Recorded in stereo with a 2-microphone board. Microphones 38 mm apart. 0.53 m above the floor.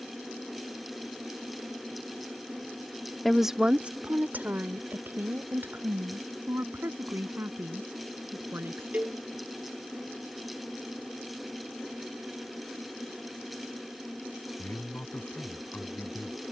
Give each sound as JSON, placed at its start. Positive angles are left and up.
{"t": 3.2, "sound": "a woman speaking", "side_deg": 5}
{"t": 8.9, "sound": "a cowbell", "side_deg": -45}
{"t": 14.6, "sound": "a man speaking", "side_deg": 70}